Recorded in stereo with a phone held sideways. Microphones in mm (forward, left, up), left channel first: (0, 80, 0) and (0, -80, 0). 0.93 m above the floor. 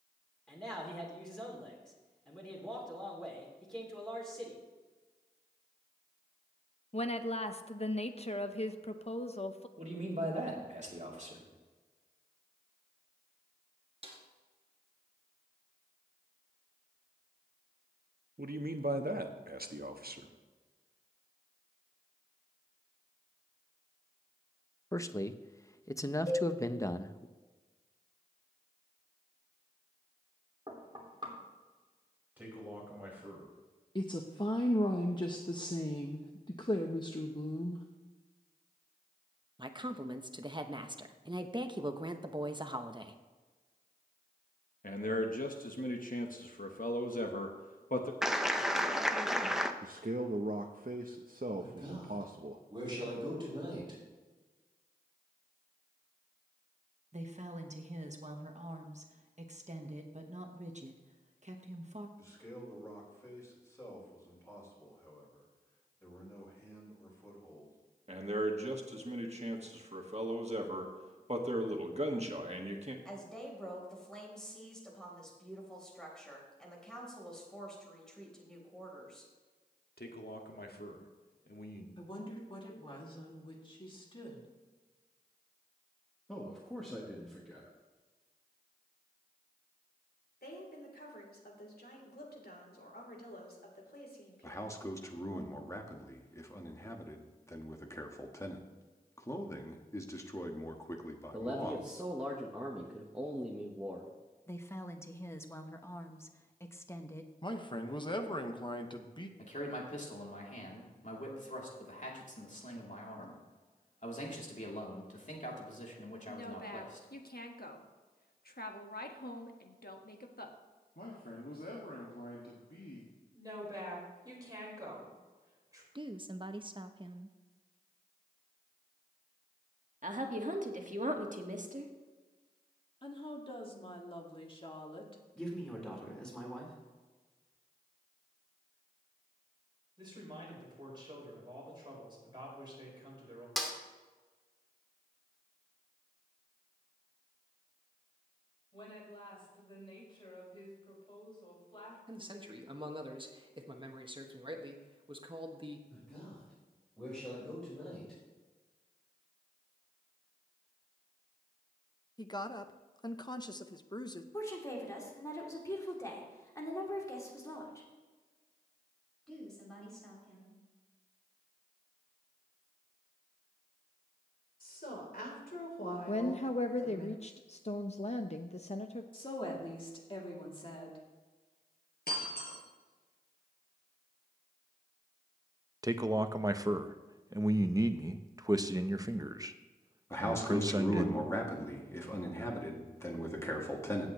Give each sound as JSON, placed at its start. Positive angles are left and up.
{"t": 0.5, "sound": "a man speaking", "side_deg": 5, "distance_m": 2.5}
{"t": 6.9, "sound": "a woman speaking", "side_deg": 40, "distance_m": 0.7}
{"t": 9.8, "sound": "a man speaking", "side_deg": -50, "distance_m": 2.5}
{"t": 14.0, "sound": "a snare drum", "side_deg": -40, "distance_m": 2.5}
{"t": 18.4, "sound": "a man speaking", "side_deg": -70, "distance_m": 1.0}
{"t": 24.9, "sound": "a man speaking", "side_deg": 20, "distance_m": 0.6}
{"t": 26.3, "sound": "a cowbell", "side_deg": 50, "distance_m": 3.0}
{"t": 30.7, "sound": "knocking", "side_deg": -30, "distance_m": 3.0}
{"t": 32.4, "sound": "a man speaking", "side_deg": -10, "distance_m": 4.5}
{"t": 34.0, "sound": "a woman speaking", "side_deg": 30, "distance_m": 0.7}
{"t": 39.6, "sound": "a woman speaking", "side_deg": -30, "distance_m": 0.8}
{"t": 44.8, "sound": "a man speaking", "side_deg": 60, "distance_m": 0.9}
{"t": 48.2, "sound": "a clap", "side_deg": -5, "distance_m": 0.7}
{"t": 49.8, "sound": "a man speaking", "side_deg": -65, "distance_m": 0.7}
{"t": 51.6, "sound": "a man speaking", "side_deg": -30, "distance_m": 4.5}
{"t": 57.1, "sound": "a woman speaking", "side_deg": -50, "distance_m": 1.0}
{"t": 62.2, "sound": "a man speaking", "side_deg": 20, "distance_m": 4.0}
{"t": 68.1, "sound": "a man speaking", "side_deg": -45, "distance_m": 1.5}
{"t": 73.0, "sound": "a woman speaking", "side_deg": 5, "distance_m": 3.5}
{"t": 80.0, "sound": "a man speaking", "side_deg": 80, "distance_m": 1.6}
{"t": 82.0, "sound": "a woman speaking", "side_deg": 30, "distance_m": 2.0}
{"t": 86.3, "sound": "a man speaking", "side_deg": 5, "distance_m": 1.5}
{"t": 90.4, "sound": "a woman speaking", "side_deg": 75, "distance_m": 3.0}
{"t": 94.4, "sound": "a man speaking", "side_deg": 20, "distance_m": 1.3}
{"t": 101.3, "sound": "a man speaking", "side_deg": -5, "distance_m": 1.2}
{"t": 104.5, "sound": "a woman speaking", "side_deg": 15, "distance_m": 0.8}
{"t": 107.4, "sound": "a man speaking", "side_deg": 30, "distance_m": 1.0}
{"t": 109.4, "sound": "a man speaking", "side_deg": 50, "distance_m": 2.5}
{"t": 116.3, "sound": "a woman speaking", "side_deg": 70, "distance_m": 1.4}
{"t": 121.0, "sound": "a man speaking", "side_deg": 70, "distance_m": 1.7}
{"t": 123.3, "sound": "a woman speaking", "side_deg": -25, "distance_m": 4.0}
{"t": 126.0, "sound": "a woman speaking", "side_deg": -30, "distance_m": 0.7}
{"t": 130.0, "sound": "a woman speaking", "side_deg": -55, "distance_m": 1.5}
{"t": 133.0, "sound": "a woman speaking", "side_deg": 35, "distance_m": 1.8}
{"t": 135.3, "sound": "a man speaking", "side_deg": 5, "distance_m": 3.5}
{"t": 140.0, "sound": "a man speaking", "side_deg": -30, "distance_m": 5.0}
{"t": 143.6, "sound": "a snare drum", "side_deg": 0, "distance_m": 1.9}
{"t": 148.7, "sound": "a woman speaking", "side_deg": 30, "distance_m": 5.0}
{"t": 152.1, "sound": "a man speaking", "side_deg": -30, "distance_m": 1.3}
{"t": 155.9, "sound": "a man speaking", "side_deg": 5, "distance_m": 4.0}
{"t": 162.2, "sound": "a woman speaking", "side_deg": 25, "distance_m": 0.7}
{"t": 164.3, "sound": "a woman speaking", "side_deg": 20, "distance_m": 2.5}
{"t": 169.3, "sound": "a woman speaking", "side_deg": 5, "distance_m": 6.0}
{"t": 174.6, "sound": "a woman speaking", "side_deg": 65, "distance_m": 3.0}
{"t": 176.1, "sound": "a woman speaking", "side_deg": 45, "distance_m": 0.5}
{"t": 179.1, "sound": "a woman speaking", "side_deg": 30, "distance_m": 2.5}
{"t": 182.1, "sound": "breaking glass", "side_deg": 80, "distance_m": 4.5}
{"t": 185.8, "sound": "a man speaking", "side_deg": -25, "distance_m": 0.6}
{"t": 190.1, "sound": "a man speaking", "side_deg": 15, "distance_m": 1.9}